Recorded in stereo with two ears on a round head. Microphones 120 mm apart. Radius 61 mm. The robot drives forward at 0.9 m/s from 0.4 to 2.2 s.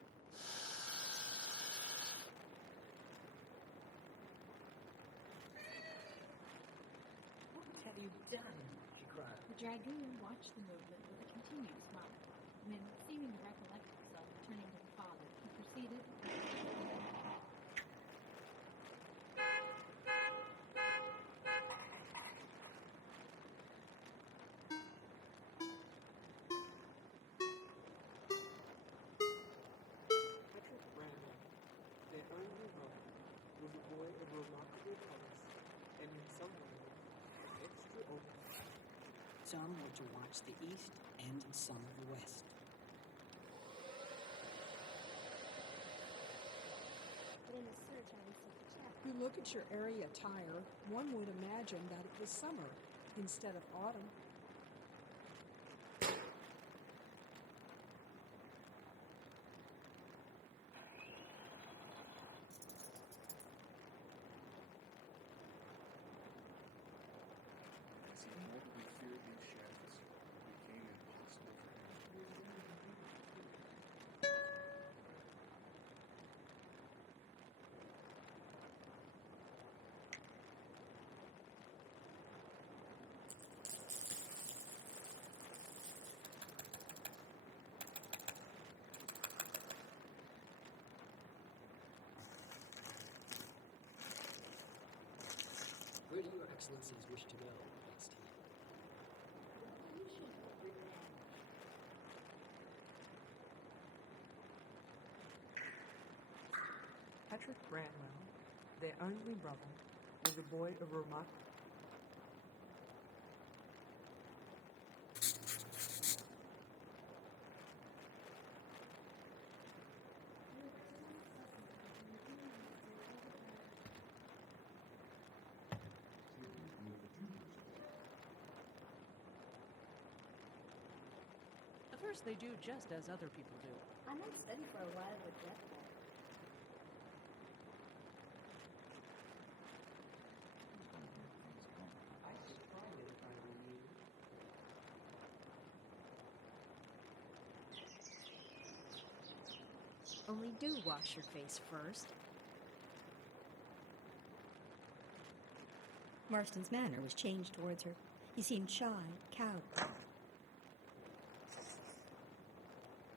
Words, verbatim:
What have you done? She cried. The dragoon watched the movement with a continued smile. Then, seeming to recollect himself, turning to the father, he proceeded. Patrick Brandon, their only brother, was a boy of remarkable promise, and in some ways, extraordinary. Some were to watch the east and some the west. But in the search, I received a check. If you look at your area tire, one would imagine that it was summer instead of autumn. As he mortally feared these shadows, it became impossible for him to Where do your excellencies wish to go? Asked he. Patrick Branwell, their only brother, was a boy of remarkable. At first they do just as other people do. I might study for a while with Jeff. I should try it if I were you. Only do wash your face first. Marston's manner was changed towards her. He seemed shy, cowed.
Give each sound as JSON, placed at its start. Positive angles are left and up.
{"t": 5.3, "sound": "a cat meowing", "side_deg": -50, "distance_m": 5.0}
{"t": 7.5, "sound": "a man speaking", "side_deg": -15, "distance_m": 4.0}
{"t": 9.5, "sound": "a woman speaking", "side_deg": 10, "distance_m": 2.0}
{"t": 16.2, "sound": "an explosion", "side_deg": -55, "distance_m": 2.5}
{"t": 17.8, "sound": "a whoosh", "side_deg": -50, "distance_m": 1.2}
{"t": 19.4, "sound": "an alarm", "side_deg": -80, "distance_m": 6.5}
{"t": 21.7, "sound": "dishes clattering", "side_deg": -15, "distance_m": 6.5}
{"t": 24.7, "sound": "a ringtone", "side_deg": 25, "distance_m": 0.7}
{"t": 30.5, "sound": "a woman speaking", "side_deg": 35, "distance_m": 2.5}
{"t": 37.2, "sound": "a zipper", "side_deg": -85, "distance_m": 6.5}
{"t": 39.5, "sound": "a man speaking", "side_deg": 50, "distance_m": 2.5}
{"t": 43.3, "sound": "a hair dryer", "side_deg": -35, "distance_m": 1.3}
{"t": 47.5, "sound": "a woman speaking", "side_deg": -30, "distance_m": 1.8}
{"t": 49.0, "sound": "a woman speaking", "side_deg": 40, "distance_m": 0.8}
{"t": 56.0, "sound": "an explosion", "side_deg": -65, "distance_m": 1.6}
{"t": 60.7, "sound": "a blender", "side_deg": -15, "distance_m": 2.5}
{"t": 62.5, "sound": "keys jangling", "side_deg": -50, "distance_m": 5.0}
{"t": 67.9, "sound": "a man speaking", "side_deg": -80, "distance_m": 2.0}
{"t": 72.1, "sound": "a woman speaking", "side_deg": -50, "distance_m": 7.5}
{"t": 74.2, "sound": "a guitar", "side_deg": 35, "distance_m": 1.6}
{"t": 80.1, "sound": "a finger snap", "side_deg": -50, "distance_m": 1.6}
{"t": 83.3, "sound": "frying", "side_deg": -60, "distance_m": 7.5}
{"t": 86.2, "sound": "typing on a keyboard", "side_deg": -45, "distance_m": 6.5}
{"t": 92.2, "sound": "crumpling", "side_deg": 20, "distance_m": 0.8}
{"t": 96.1, "sound": "a man speaking", "side_deg": 45, "distance_m": 3.5}
{"t": 99.5, "sound": "a woman speaking", "side_deg": -40, "distance_m": 5.0}
{"t": 105.6, "sound": "dripping", "side_deg": -50, "distance_m": 5.0}
{"t": 107.3, "sound": "a woman speaking", "side_deg": 20, "distance_m": 1.4}
{"t": 110.2, "sound": "breaking glass", "side_deg": -35, "distance_m": 0.7}
{"t": 115.2, "sound": "writing", "side_deg": 75, "distance_m": 0.8}
{"t": 120.5, "sound": "a woman speaking", "side_deg": -55, "distance_m": 9.0}
{"t": 123.8, "sound": "a thud", "side_deg": 10, "distance_m": 2.5}
{"t": 126.3, "sound": "a man speaking", "side_deg": -10, "distance_m": 10.0}
{"t": 127.8, "sound": "a flute", "side_deg": -85, "distance_m": 8.5}
{"t": 131.9, "sound": "a woman speaking", "side_deg": 0, "distance_m": 0.7}
{"t": 134.1, "sound": "a woman speaking", "side_deg": -10, "distance_m": 4.0}
{"t": 140.7, "sound": "a man speaking", "side_deg": 5, "distance_m": 1.8}
{"t": 142.2, "sound": "a woman speaking", "side_deg": -85, "distance_m": 7.5}
{"t": 147.7, "sound": "a bird", "side_deg": -55, "distance_m": 1.4}
{"t": 150.3, "sound": "a woman speaking", "side_deg": 0, "distance_m": 0.9}
{"t": 156.3, "sound": "a woman speaking", "side_deg": -50, "distance_m": 0.9}
{"t": 159.7, "sound": "a microwave", "side_deg": -20, "distance_m": 0.5}
{"t": 161.5, "sound": "a drawer", "side_deg": -65, "distance_m": 5.0}